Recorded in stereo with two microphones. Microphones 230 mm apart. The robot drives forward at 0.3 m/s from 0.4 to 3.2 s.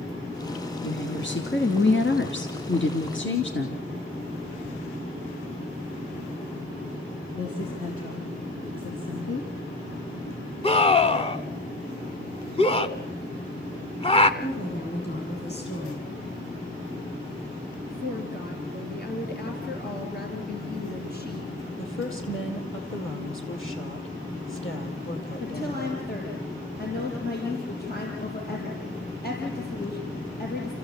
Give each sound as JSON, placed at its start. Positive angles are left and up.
{"t": 0.8, "sound": "a woman speaking", "side_deg": 55, "distance_m": 2.0}
{"t": 7.4, "sound": "a woman speaking", "side_deg": 70, "distance_m": 4.5}
{"t": 10.6, "sound": "a scream", "side_deg": 25, "distance_m": 1.1}
{"t": 14.4, "sound": "a woman speaking", "side_deg": 50, "distance_m": 6.5}
{"t": 17.9, "sound": "a woman speaking", "side_deg": 45, "distance_m": 3.0}
{"t": 21.8, "sound": "a woman speaking", "side_deg": 65, "distance_m": 3.5}
{"t": 25.4, "sound": "a woman speaking", "side_deg": 45, "distance_m": 5.0}